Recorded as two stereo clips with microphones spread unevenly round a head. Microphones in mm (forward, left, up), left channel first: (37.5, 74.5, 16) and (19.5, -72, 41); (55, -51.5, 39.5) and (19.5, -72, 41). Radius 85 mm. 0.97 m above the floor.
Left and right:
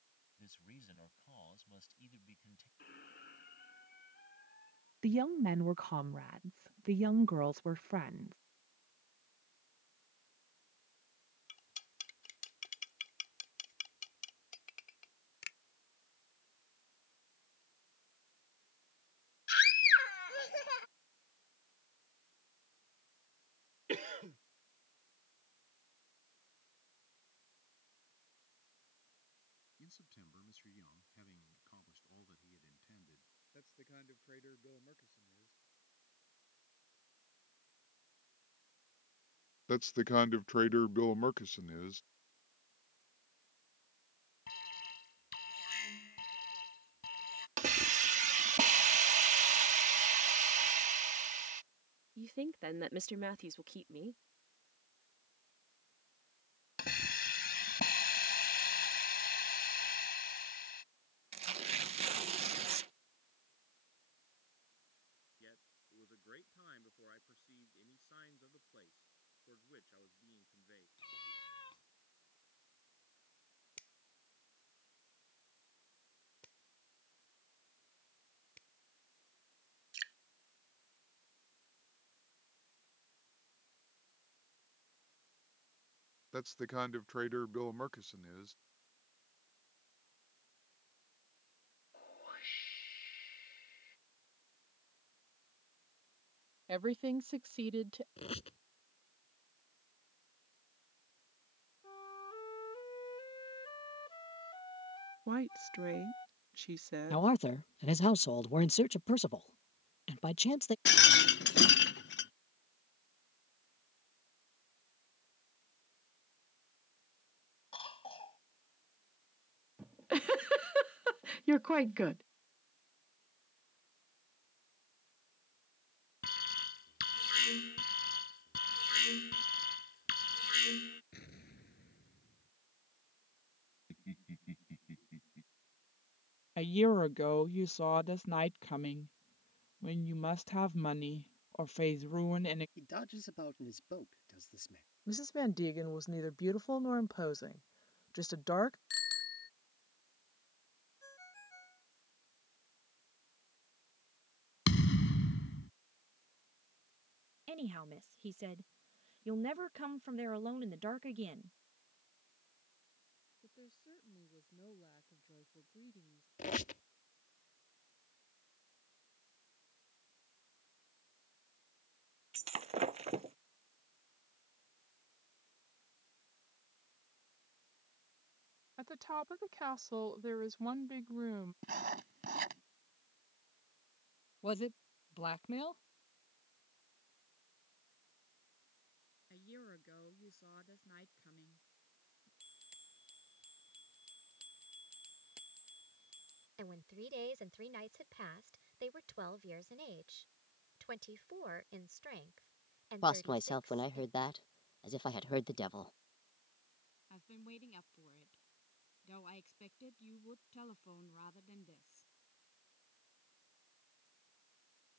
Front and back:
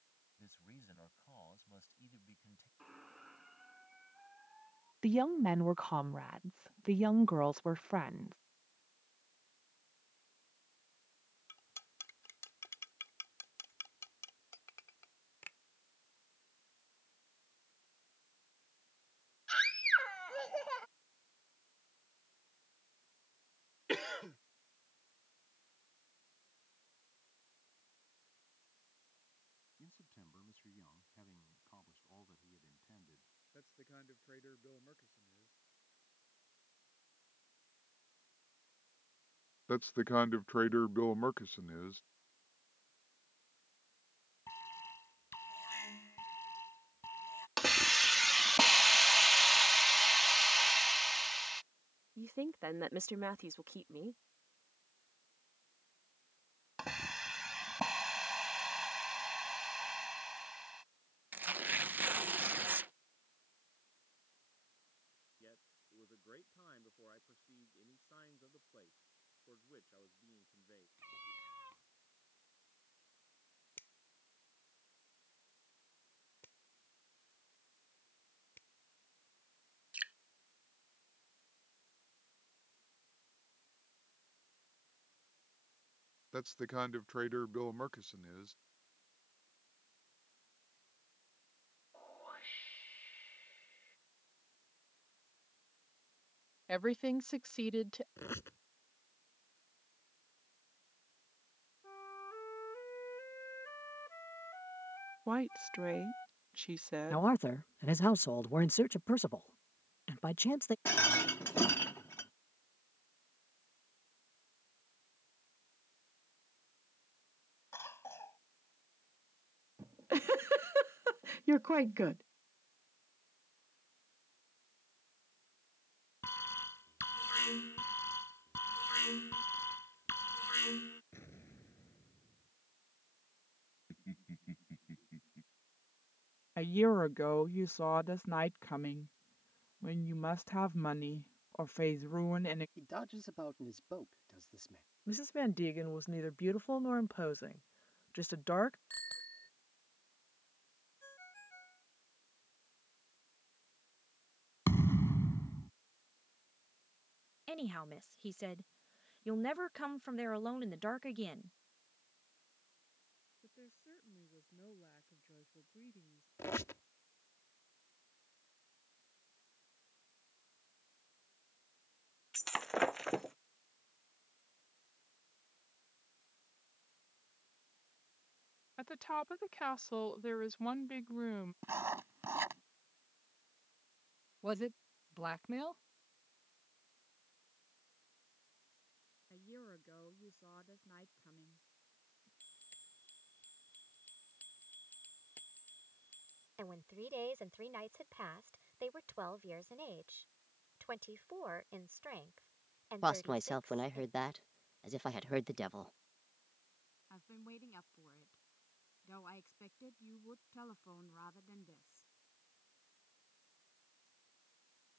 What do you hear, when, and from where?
0.4 s a man speaking: 50° left
2.8 s a squeak: 125° left
5.0 s a woman speaking: 80° right
11.5 s cutlery clinking: 45° left
15.4 s a finger snap: 100° left
19.5 s a scream: 115° left
23.9 s a cough: 55° right
29.8 s a man speaking: 95° left
33.5 s a man speaking: 50° left
39.7 s a man speaking: 70° left
44.5 s an alarm: 60° left
47.6 s a hiss: 55° right
52.2 s a woman speaking: 140° right
56.8 s a hiss: 125° left
61.3 s tearing paper: 140° right
65.4 s a man speaking: 85° left
71.0 s a cat meowing: 150° left
73.8 s a finger snap: straight ahead
79.9 s dripping: 95° right
86.3 s a man speaking: 155° left
91.9 s a whoosh: 90° left
96.7 s a woman speaking: 40° right
98.2 s a squeak: 30° left
101.8 s a flute: 25° left
105.3 s a woman speaking: 90° right
107.1 s a man speaking: 50° left
110.8 s a rattle: 95° left
117.7 s a cough: 30° left
119.8 s a giggle: straight behind
126.2 s an alarm: 65° left
131.1 s an explosion: 70° left
133.9 s laughter: 40° left
136.6 s a woman speaking: 45° left
142.8 s a man speaking: 110° left
145.1 s a woman speaking: 30° left
148.9 s a bicycle bell: 95° left
151.0 s a ringtone: 10° left
154.7 s a thud: 95° left
157.5 s a woman speaking: 50° right
163.4 s a woman speaking: 20° left
166.4 s a squeak: 45° left
172.3 s breaking glass: 50° right
178.8 s a woman speaking: 30° right
181.6 s writing: 140° right
184.4 s a man speaking: 125° left
189.3 s a woman speaking: 65° left
192.4 s a bell: 10° right
196.6 s a woman speaking: 125° right
203.0 s a woman speaking: 130° left
207.1 s a woman speaking: 40° left